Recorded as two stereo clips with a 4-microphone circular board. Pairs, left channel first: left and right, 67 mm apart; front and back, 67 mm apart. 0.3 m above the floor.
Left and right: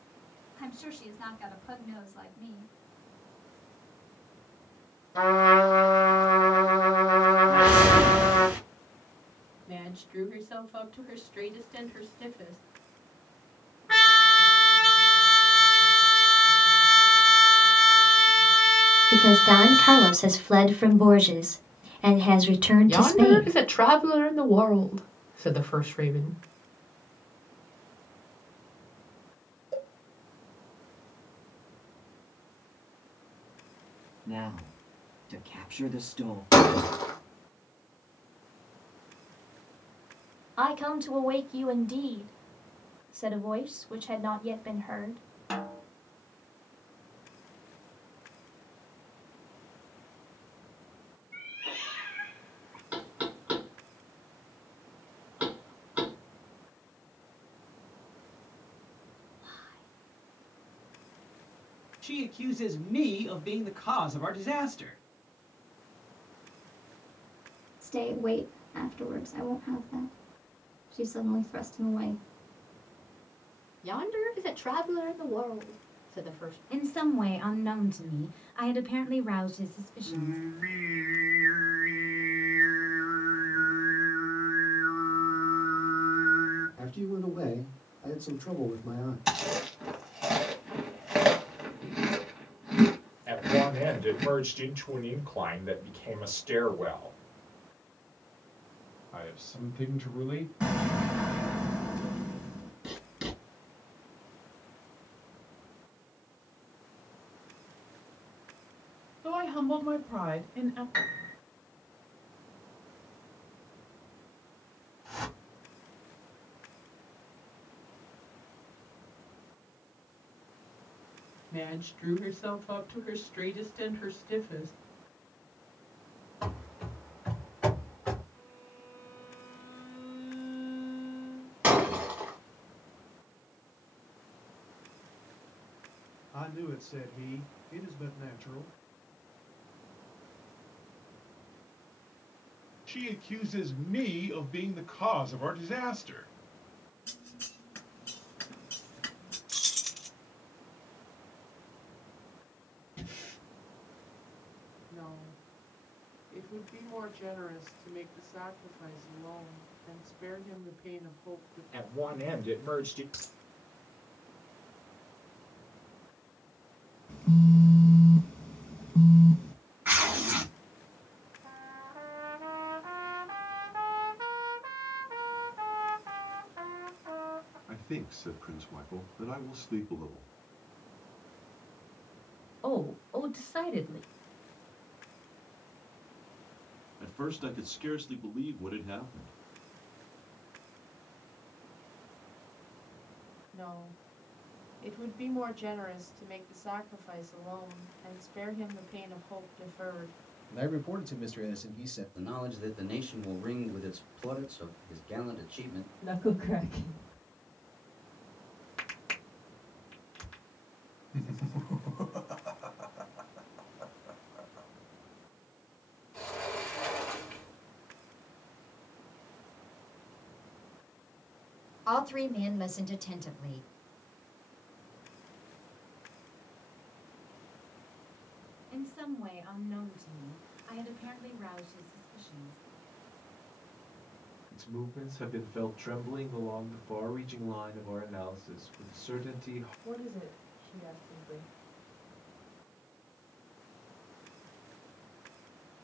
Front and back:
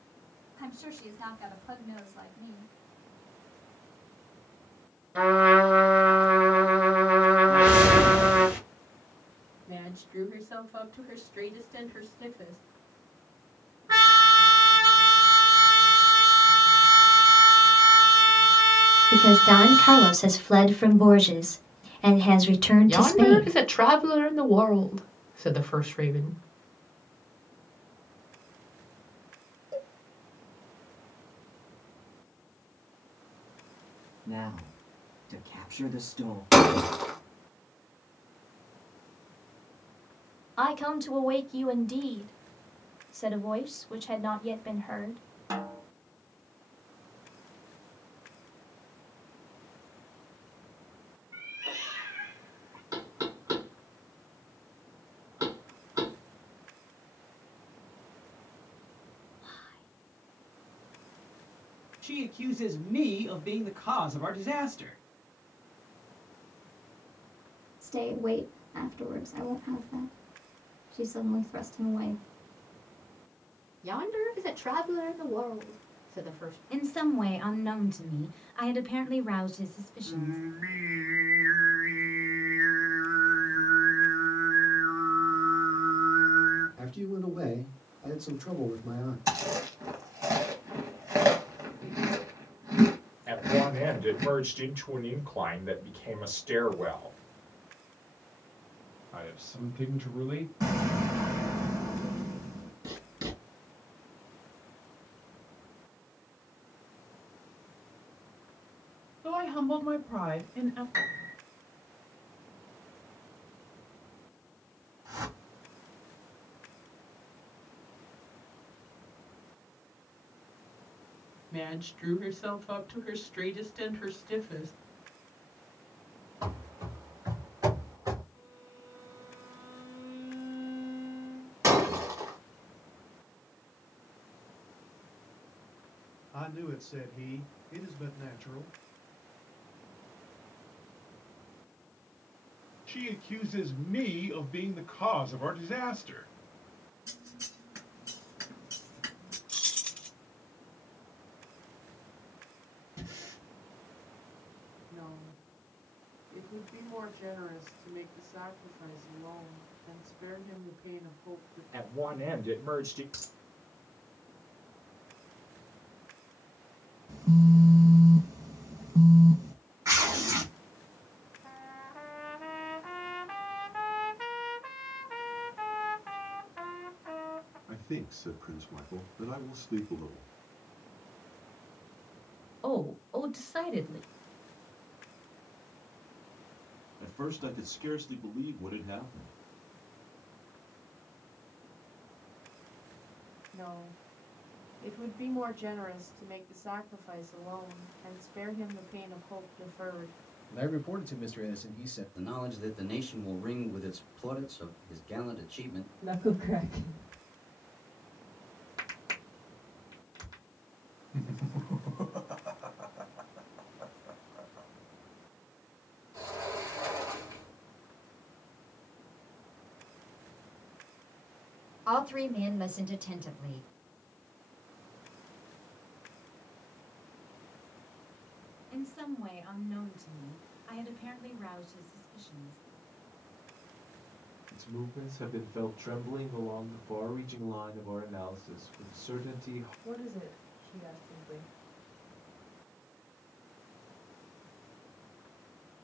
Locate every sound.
0.6 s a woman speaking: 165° left, 3 m
5.2 s a trumpet: 110° left, 1.2 m
7.5 s a whoosh: 135° right, 1.8 m
9.7 s a woman speaking: 165° right, 2.5 m
13.9 s a trumpet: 175° left, 1.0 m
19.1 s a woman speaking: 70° right, 0.9 m
22.9 s a woman speaking: 65° left, 1.0 m
29.7 s a cowbell: straight behind, 2.5 m
34.2 s a man speaking: 165° right, 2.5 m
36.5 s breaking glass: 90° left, 0.9 m
40.6 s a woman speaking: 85° right, 0.9 m
45.5 s a snare drum: 175° right, 1.6 m
51.3 s a cat meowing: 155° left, 2.5 m
52.9 s knocking: 155° right, 1.9 m
59.4 s whispering: 55° right, 1.6 m
62.0 s a man speaking: 165° left, 1.7 m
67.8 s a woman speaking: 165° left, 2.5 m
73.8 s a woman speaking: 150° left, 2 m
76.7 s a woman speaking: 65° left, 1.0 m
80.0 s singing: 155° left, 3 m
86.8 s a man speaking: 115° left, 1.7 m
89.3 s chewing: 170° right, 0.8 m
93.3 s a man speaking: 145° right, 1.6 m
99.1 s a man speaking: 150° left, 1.1 m
100.6 s an explosion: 165° right, 3 m
102.8 s writing: 170° right, 3 m
109.2 s a woman speaking: 145° right, 1.2 m
110.9 s a piano: 160° left, 3 m
115.0 s a whoosh: straight behind, 3 m
121.5 s a woman speaking: 85° left, 1.8 m
126.4 s running footsteps: straight behind, 2 m; by 128.2 s 160° left, 3 m
128.3 s a violin: 160° left, 3 m
131.6 s breaking glass: 150° right, 1.2 m
136.3 s a man speaking: 65° left, 0.9 m
142.9 s a man speaking: 20° left, 0.9 m
147.1 s scissors: 145° left, 2.5 m
149.5 s keys jangling: 5° left, 0.6 m
153.0 s breathing: 150° left, 1.9 m
154.9 s a woman speaking: 175° left, 2.5 m
161.7 s a man speaking: 155° left, 2.5 m
163.1 s a dropped coin: 135° right, 1.1 m
167.1 s a phone buzzing: 155° left, 1.0 m
169.8 s tearing paper: 150° right, 1.1 m
171.4 s a trumpet: 90° right, 0.5 m
177.7 s a man speaking: 165° right, 2.5 m
182.6 s a woman speaking: 100° left, 0.9 m
187.0 s a man speaking: 165° right, 3 m
193.5 s a woman speaking: 175° right, 1.3 m
200.5 s a man speaking: 25° left, 0.9 m
202.2 s a man speaking: 100° right, 1.5 m
206.0 s a crack: 165° left, 2 m
211.1 s laughter: 175° left, 0.9 m
216.1 s a sliding door: 165° left, 2.5 m
221.9 s a woman speaking: 160° left, 0.9 m
228.7 s a woman speaking: 95° right, 1.4 m
234.5 s a man speaking: 170° right, 2 m
239.8 s a woman speaking: 145° right, 1.7 m